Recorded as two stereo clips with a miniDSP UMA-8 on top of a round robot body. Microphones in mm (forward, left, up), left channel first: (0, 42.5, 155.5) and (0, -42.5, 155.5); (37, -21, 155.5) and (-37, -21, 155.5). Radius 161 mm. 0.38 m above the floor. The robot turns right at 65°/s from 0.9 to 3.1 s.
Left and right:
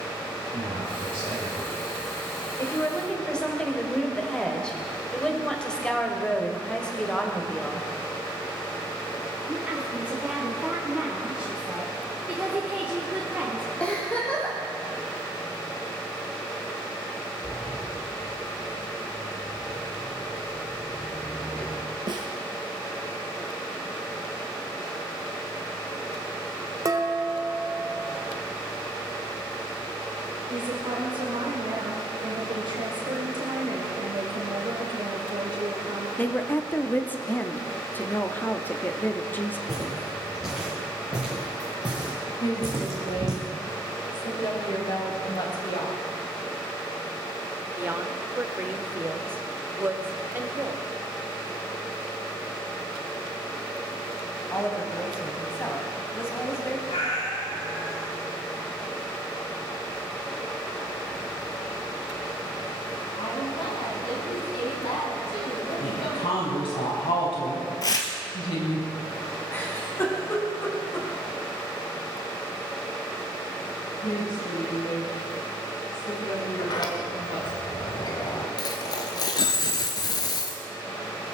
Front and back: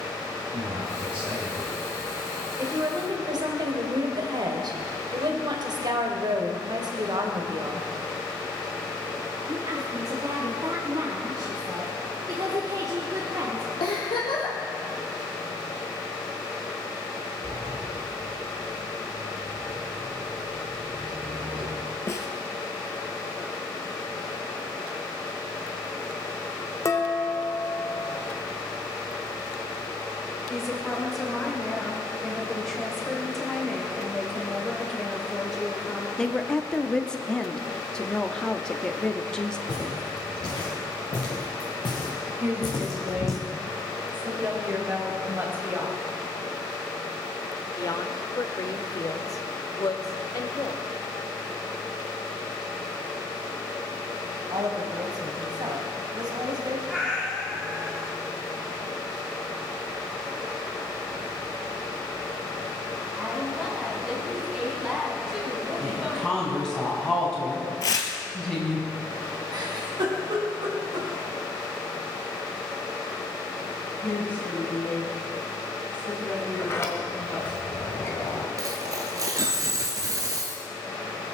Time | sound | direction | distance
0.5 | a man speaking | 125° right | 4 m
2.6 | a woman speaking | 135° left | 2.5 m
9.5 | a woman speaking | 160° right | 1.9 m
13.8 | a giggle | 15° left | 4 m
17.4 | a sliding door | 170° left | 3 m
22.1 | a snare drum | 50° right | 1.7 m
26.9 | dishes clattering | 45° right | 1.5 m
30.5 | a woman speaking | 85° right | 3 m
36.2 | a woman speaking | 65° left | 1.3 m
39.7 | footsteps | straight ahead | 6.5 m
42.4 | a woman speaking | 120° left | 3.5 m
47.8 | a woman speaking | 30° right | 1.6 m
54.5 | a woman speaking | 155° left | 3 m
56.9 | a cat meowing | 85° left | 4 m
63.1 | a woman speaking | 100° left | 4 m
65.8 | a woman speaking | 85° left | 5 m
67.8 | tearing paper | 45° left | 1.8 m
69.5 | a giggle | 155° left | 2.5 m
74.0 | a woman speaking | 70° left | 6.5 m
76.6 | a sliding door | 55° left | 2.0 m
78.6 | a dropped coin | 135° left | 0.7 m